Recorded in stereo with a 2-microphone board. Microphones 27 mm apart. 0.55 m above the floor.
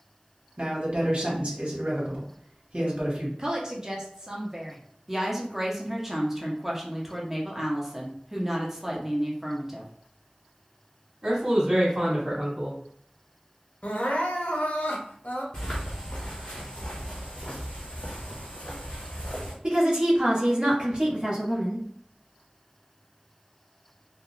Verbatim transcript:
Now the debtor's sentence is irrevocable. He has but a few... Cullick suggests some variant. The eyes of Grace and her chums turned questioningly toward Mabel Allison, who nodded slightly in the affirmative. Ursula was very fond of her uncle. Because a tea party is not complete without a woman.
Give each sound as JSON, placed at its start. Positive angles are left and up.
{"t": 0.6, "sound": "a man speaking", "side_deg": -45, "distance_m": 1.1}
{"t": 3.4, "sound": "a woman speaking", "side_deg": -25, "distance_m": 0.6}
{"t": 5.1, "sound": "a woman speaking", "side_deg": -10, "distance_m": 0.6}
{"t": 11.2, "sound": "a man speaking", "side_deg": -25, "distance_m": 1.3}
{"t": 13.8, "sound": "crying", "side_deg": 85, "distance_m": 0.5}
{"t": 15.5, "sound": "footsteps", "side_deg": 30, "distance_m": 1.7}
{"t": 19.6, "sound": "a woman speaking", "side_deg": -35, "distance_m": 1.3}